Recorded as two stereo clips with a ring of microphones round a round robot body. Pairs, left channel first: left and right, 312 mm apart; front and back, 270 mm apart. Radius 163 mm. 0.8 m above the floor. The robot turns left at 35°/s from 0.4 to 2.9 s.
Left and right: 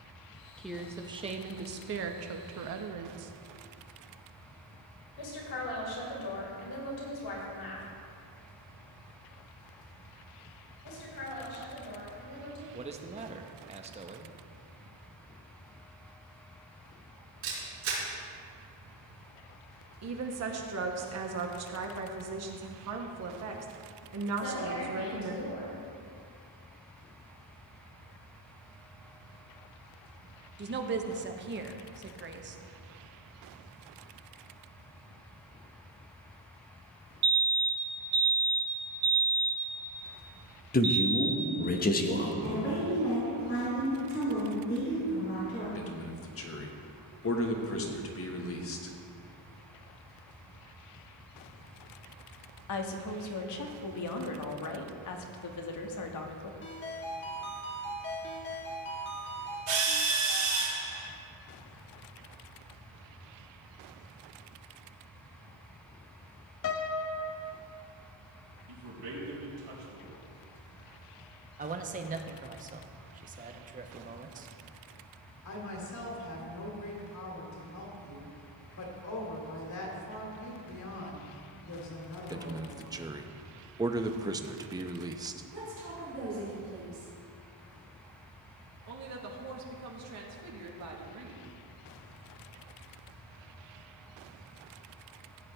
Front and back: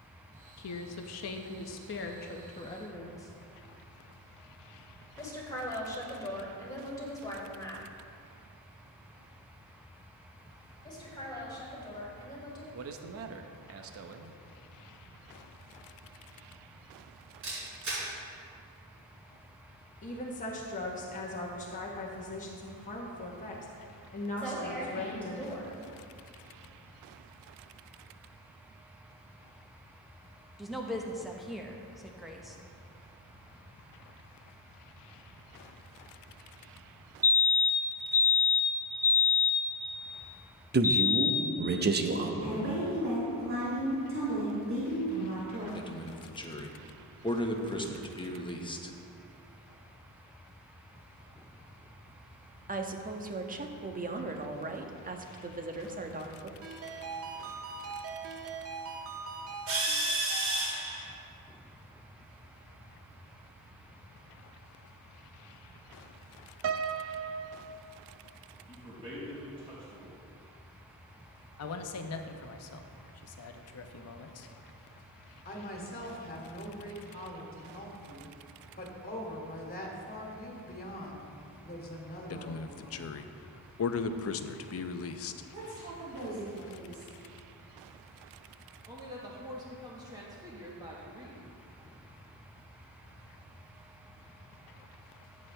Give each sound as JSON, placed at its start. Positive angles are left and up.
{"t": 0.6, "sound": "a woman speaking", "azimuth_deg": 5, "distance_m": 0.7}
{"t": 5.2, "sound": "a woman speaking", "azimuth_deg": 80, "distance_m": 3.0}
{"t": 10.8, "sound": "a woman speaking", "azimuth_deg": 75, "distance_m": 4.5}
{"t": 12.7, "sound": "a man speaking", "azimuth_deg": -155, "distance_m": 0.7}
{"t": 17.4, "sound": "a camera shutter", "azimuth_deg": -125, "distance_m": 4.5}
{"t": 20.0, "sound": "a woman speaking", "azimuth_deg": -60, "distance_m": 1.0}
{"t": 24.4, "sound": "a woman speaking", "azimuth_deg": 85, "distance_m": 4.0}
{"t": 30.6, "sound": "a woman speaking", "azimuth_deg": -90, "distance_m": 0.9}
{"t": 37.2, "sound": "a fire alarm", "azimuth_deg": -105, "distance_m": 2.5}
{"t": 40.7, "sound": "a man speaking", "azimuth_deg": 140, "distance_m": 1.0}
{"t": 42.4, "sound": "a woman speaking", "azimuth_deg": 140, "distance_m": 4.5}
{"t": 45.8, "sound": "a man speaking", "azimuth_deg": 65, "distance_m": 1.3}
{"t": 52.7, "sound": "a woman speaking", "azimuth_deg": 120, "distance_m": 1.2}
{"t": 56.6, "sound": "a ringtone", "azimuth_deg": 145, "distance_m": 1.3}
{"t": 59.7, "sound": "a drill", "azimuth_deg": -135, "distance_m": 2.5}
{"t": 66.6, "sound": "a piano", "azimuth_deg": 140, "distance_m": 0.6}
{"t": 68.7, "sound": "a man speaking", "azimuth_deg": -105, "distance_m": 3.5}
{"t": 71.6, "sound": "a man speaking", "azimuth_deg": -25, "distance_m": 0.8}
{"t": 75.5, "sound": "a woman speaking", "azimuth_deg": 55, "distance_m": 2.5}
{"t": 82.3, "sound": "a man speaking", "azimuth_deg": -15, "distance_m": 0.6}
{"t": 85.5, "sound": "a woman speaking", "azimuth_deg": -140, "distance_m": 3.5}
{"t": 88.9, "sound": "a woman speaking", "azimuth_deg": -105, "distance_m": 1.3}